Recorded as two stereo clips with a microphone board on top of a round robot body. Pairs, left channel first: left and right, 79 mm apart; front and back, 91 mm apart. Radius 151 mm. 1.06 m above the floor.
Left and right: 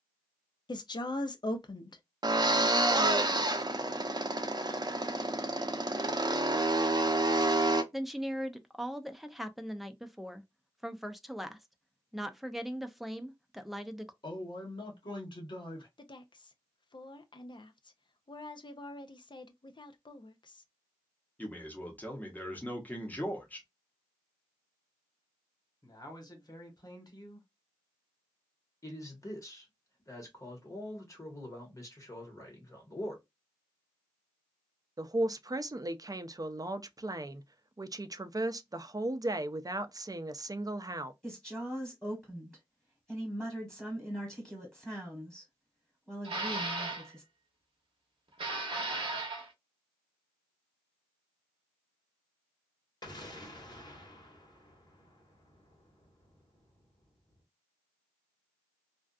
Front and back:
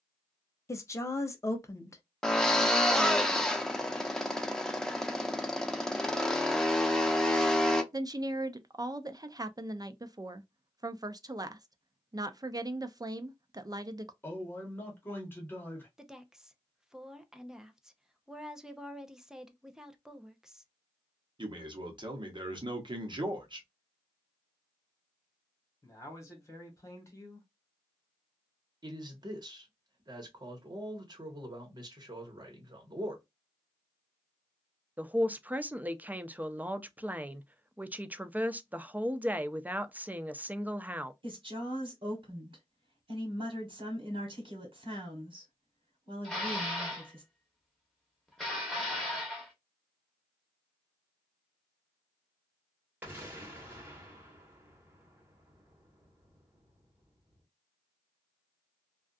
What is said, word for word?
His jaws opened. Then she narrated all that had happened the night before, from first to last, not forgetting the flame that lighted the... Oh, I'm not going to dive. The decks, fore and aft, were, as we've already said, without bulwarks. You may as well tell me there is no King George. Now is it very plain to you? It is this that has caused all the trouble about Mister Shaw's writings on the war. The horse presently came to a large plain, which he traversed the whole day without seeing a single house. His jaws opened, and he muttered some inarticulate sounds, while a grin wrinkled his...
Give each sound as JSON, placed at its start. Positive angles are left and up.
{"t": 0.7, "sound": "a woman speaking", "azimuth_deg": 60, "distance_m": 0.6}
{"t": 2.2, "sound": "a drill", "azimuth_deg": -80, "distance_m": 0.6}
{"t": 7.9, "sound": "a woman speaking", "azimuth_deg": -175, "distance_m": 0.6}
{"t": 14.2, "sound": "a man speaking", "azimuth_deg": 70, "distance_m": 1.2}
{"t": 16.0, "sound": "a woman speaking", "azimuth_deg": 95, "distance_m": 0.6}
{"t": 21.4, "sound": "a man speaking", "azimuth_deg": 160, "distance_m": 1.0}
{"t": 25.8, "sound": "a man speaking", "azimuth_deg": 55, "distance_m": 1.4}
{"t": 28.8, "sound": "a man speaking", "azimuth_deg": 135, "distance_m": 1.1}
{"t": 35.0, "sound": "a man speaking", "azimuth_deg": -110, "distance_m": 0.5}
{"t": 41.2, "sound": "a woman speaking", "azimuth_deg": 175, "distance_m": 1.4}
{"t": 46.2, "sound": "dishes clattering", "azimuth_deg": -85, "distance_m": 0.7}
{"t": 53.0, "sound": "an explosion", "azimuth_deg": 115, "distance_m": 1.4}